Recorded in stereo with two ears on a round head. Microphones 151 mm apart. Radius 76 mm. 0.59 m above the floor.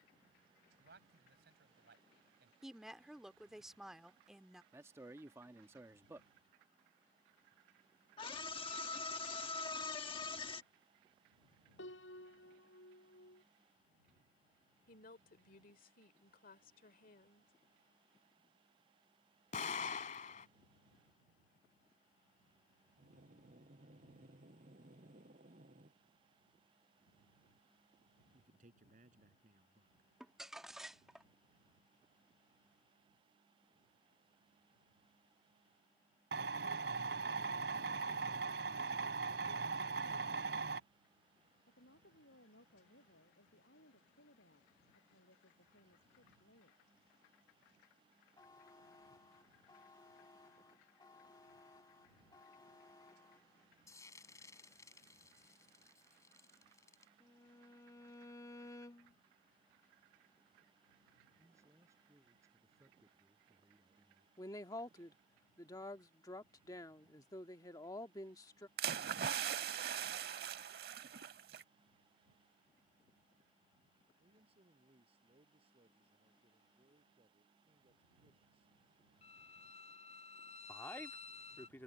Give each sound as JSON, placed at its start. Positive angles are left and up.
{"t": 0.8, "sound": "a man speaking", "side_deg": -65}
{"t": 2.6, "sound": "a woman speaking", "side_deg": -5}
{"t": 4.7, "sound": "a man speaking", "side_deg": -15}
{"t": 8.2, "sound": "a scream", "side_deg": 30}
{"t": 11.8, "sound": "a piano", "side_deg": 75}
{"t": 14.9, "sound": "a woman speaking", "side_deg": 55}
{"t": 19.5, "sound": "an explosion", "side_deg": 45}
{"t": 23.0, "sound": "breathing", "side_deg": -45}
{"t": 28.3, "sound": "a man speaking", "side_deg": -45}
{"t": 30.2, "sound": "crumpling", "side_deg": -5}
{"t": 36.3, "sound": "a drill", "side_deg": -70}
{"t": 41.7, "sound": "a woman speaking", "side_deg": 75}
{"t": 48.4, "sound": "a buzzer", "side_deg": 25}
{"t": 53.9, "sound": "frying", "side_deg": 20}
{"t": 57.2, "sound": "a violin", "side_deg": 20}
{"t": 61.4, "sound": "a man speaking", "side_deg": -20}
{"t": 64.4, "sound": "a woman speaking", "side_deg": 20}
{"t": 68.8, "sound": "a splash", "side_deg": -60}
{"t": 74.2, "sound": "a man speaking", "side_deg": -35}
{"t": 79.2, "sound": "a violin", "side_deg": 40}
{"t": 80.7, "sound": "a man speaking", "side_deg": 10}